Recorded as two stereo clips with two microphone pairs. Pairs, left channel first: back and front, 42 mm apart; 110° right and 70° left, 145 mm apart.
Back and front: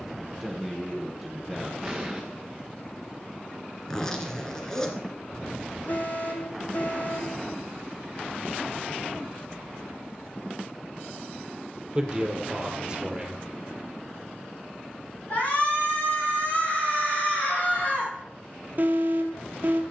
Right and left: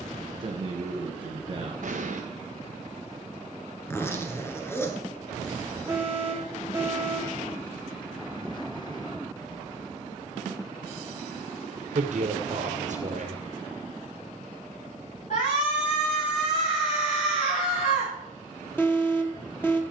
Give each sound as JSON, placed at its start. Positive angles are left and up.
{"t": 0.4, "sound": "a man speaking", "azimuth_deg": 90, "distance_m": 1.6}
{"t": 1.8, "sound": "an explosion", "azimuth_deg": 85, "distance_m": 1.8}
{"t": 3.8, "sound": "a zipper", "azimuth_deg": -135, "distance_m": 1.8}
{"t": 5.9, "sound": "an alarm", "azimuth_deg": 140, "distance_m": 6.5}
{"t": 11.9, "sound": "a man speaking", "azimuth_deg": 65, "distance_m": 2.5}
{"t": 15.3, "sound": "a shout", "azimuth_deg": -130, "distance_m": 7.0}
{"t": 18.8, "sound": "an alarm", "azimuth_deg": -35, "distance_m": 1.7}